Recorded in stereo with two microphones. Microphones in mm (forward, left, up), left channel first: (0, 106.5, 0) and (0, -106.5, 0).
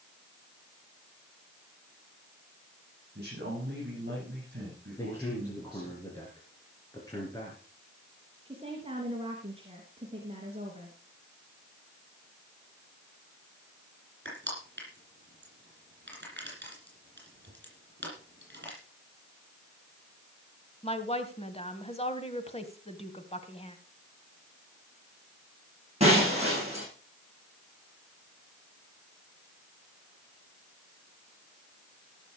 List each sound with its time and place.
3.1 s a man speaking: 50° right (ahead or behind), 8 m
5.0 s a man speaking: 15° left (ahead or behind), 3.5 m
8.4 s a woman speaking: 30° right (ahead or behind), 3 m
14.2 s crushing: 55° right (ahead or behind), 8.5 m
20.8 s a woman speaking: 30° left (ahead or behind), 1.4 m
26.0 s breaking glass: 30° right (ahead or behind), 9 m